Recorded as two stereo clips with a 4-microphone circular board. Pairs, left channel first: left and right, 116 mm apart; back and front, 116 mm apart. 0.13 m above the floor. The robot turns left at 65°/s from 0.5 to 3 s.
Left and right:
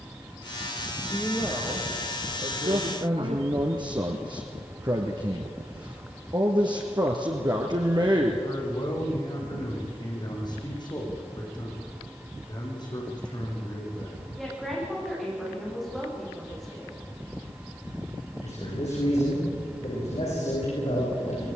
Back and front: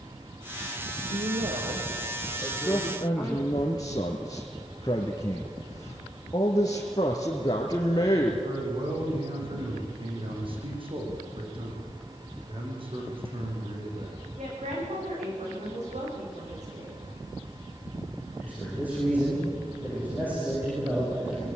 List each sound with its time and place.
1.0 s a woman speaking: 35° left, 4.5 m; by 3.4 s 95° right, 4.5 m
2.4 s a man speaking: 90° right, 2 m; by 8.3 s 130° right, 2 m
8.4 s a man speaking: 40° left, 7.5 m
14.4 s a woman speaking: straight ahead, 9.5 m
18.3 s a man speaking: 75° left, 7.5 m